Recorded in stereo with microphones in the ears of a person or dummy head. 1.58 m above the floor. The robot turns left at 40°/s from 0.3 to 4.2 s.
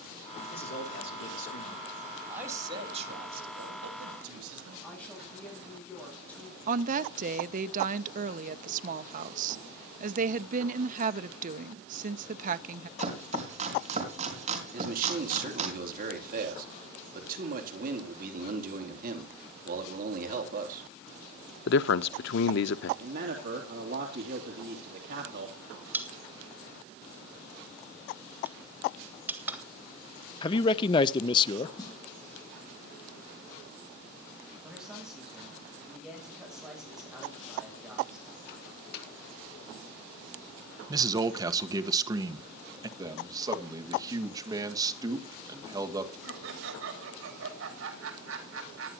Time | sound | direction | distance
0.5 | a man speaking | 130° left | 4 m
2.3 | a man speaking | 5° right | 3.5 m
4.8 | a woman speaking | 10° left (ahead or behind) | 8.5 m
6.7 | a woman speaking | 45° right (ahead or behind) | 0.8 m
13.0 | chopping | 40° right (ahead or behind) | 4.5 m
14.7 | a man speaking | 50° right (ahead or behind) | 4 m
21.7 | a man speaking | 70° left (ahead or behind) | 0.7 m
23.0 | a man speaking | 55° right (ahead or behind) | 2.5 m
25.9 | a pop | 10° right (ahead or behind) | 1.6 m
30.4 | a man speaking | 25° left (ahead or behind) | 0.6 m
31.8 | a snare drum | 25° left (ahead or behind) | 8.5 m
34.6 | a man speaking | 5° right (ahead or behind) | 7 m
38.5 | a microwave | 60° left (ahead or behind) | 2.5 m
40.9 | a man speaking | 20° right (ahead or behind) | 1.1 m
43.0 | a man speaking | 20° right (ahead or behind) | 2 m
46.2 | laughter | 80° right | 4 m